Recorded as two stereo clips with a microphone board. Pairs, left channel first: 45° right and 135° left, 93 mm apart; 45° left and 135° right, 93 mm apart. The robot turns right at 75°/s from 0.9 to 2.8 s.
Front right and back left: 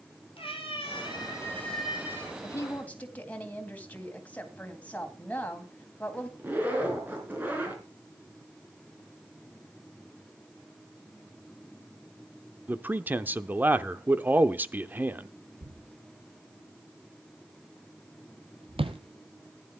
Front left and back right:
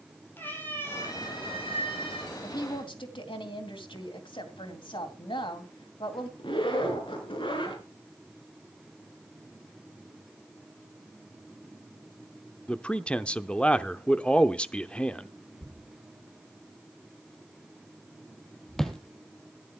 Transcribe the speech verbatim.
He won't stick to any industry except for himself, no, but we'll... The pretense of the latter would always be at hand.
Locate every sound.
0.4 s a cat meowing: 25° right, 5 m; by 2.3 s 85° left, 5 m
2.4 s a woman speaking: straight ahead, 3 m; by 6.3 s 30° left, 3 m
6.4 s a zipper: 65° left, 5 m
12.7 s a man speaking: 105° left, 0.7 m
15.6 s a thud: 130° left, 1.4 m